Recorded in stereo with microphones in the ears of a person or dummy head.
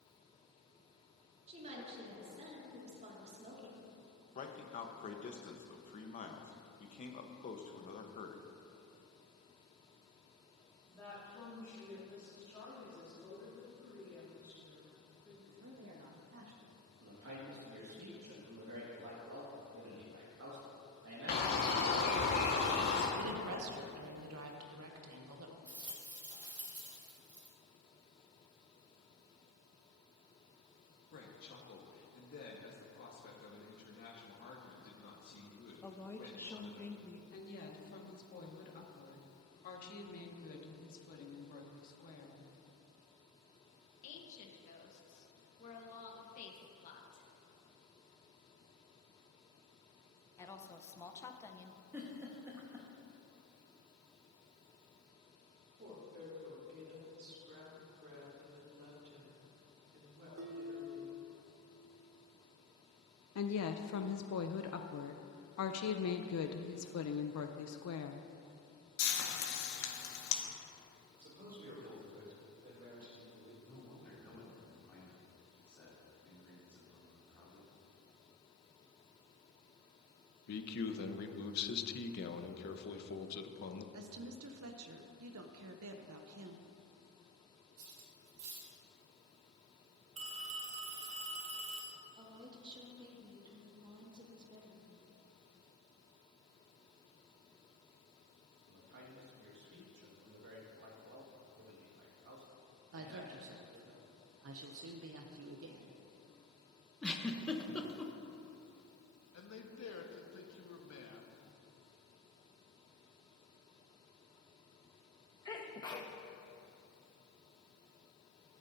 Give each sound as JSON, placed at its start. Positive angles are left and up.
{"t": 1.5, "sound": "a woman speaking", "side_deg": -30, "distance_m": 2.0}
{"t": 4.3, "sound": "a man speaking", "side_deg": 40, "distance_m": 1.0}
{"t": 10.9, "sound": "a woman speaking", "side_deg": 15, "distance_m": 3.0}
{"t": 15.5, "sound": "a man speaking", "side_deg": -70, "distance_m": 1.7}
{"t": 17.0, "sound": "a man speaking", "side_deg": -85, "distance_m": 1.9}
{"t": 21.3, "sound": "a bird", "side_deg": 50, "distance_m": 1.4}
{"t": 23.2, "sound": "a woman speaking", "side_deg": -75, "distance_m": 1.1}
{"t": 25.6, "sound": "a rattle", "side_deg": -10, "distance_m": 3.0}
{"t": 31.1, "sound": "a woman speaking", "side_deg": 50, "distance_m": 1.3}
{"t": 35.8, "sound": "a woman speaking", "side_deg": 10, "distance_m": 0.9}
{"t": 37.3, "sound": "a woman speaking", "side_deg": 50, "distance_m": 1.7}
{"t": 44.0, "sound": "a woman speaking", "side_deg": 45, "distance_m": 1.0}
{"t": 50.4, "sound": "a woman speaking", "side_deg": 20, "distance_m": 0.7}
{"t": 51.9, "sound": "a giggle", "side_deg": -15, "distance_m": 1.4}
{"t": 55.8, "sound": "a woman speaking", "side_deg": -50, "distance_m": 3.0}
{"t": 60.4, "sound": "dishes clattering", "side_deg": -60, "distance_m": 0.8}
{"t": 63.4, "sound": "a woman speaking", "side_deg": 75, "distance_m": 0.5}
{"t": 69.0, "sound": "frying", "side_deg": 70, "distance_m": 1.6}
{"t": 71.2, "sound": "a man speaking", "side_deg": -45, "distance_m": 3.0}
{"t": 73.7, "sound": "a man speaking", "side_deg": 10, "distance_m": 3.0}
{"t": 80.5, "sound": "a man speaking", "side_deg": 55, "distance_m": 0.9}
{"t": 83.9, "sound": "a woman speaking", "side_deg": -70, "distance_m": 0.6}
{"t": 87.8, "sound": "cutlery clinking", "side_deg": -70, "distance_m": 1.8}
{"t": 90.2, "sound": "a phone ringing", "side_deg": -35, "distance_m": 0.8}
{"t": 92.2, "sound": "a woman speaking", "side_deg": -20, "distance_m": 1.9}
{"t": 98.7, "sound": "a man speaking", "side_deg": -65, "distance_m": 1.9}
{"t": 102.9, "sound": "a man speaking", "side_deg": -65, "distance_m": 0.6}
{"t": 107.0, "sound": "a giggle", "side_deg": 5, "distance_m": 0.8}
{"t": 109.3, "sound": "a man speaking", "side_deg": 75, "distance_m": 1.3}
{"t": 115.5, "sound": "a sneeze", "side_deg": 20, "distance_m": 1.2}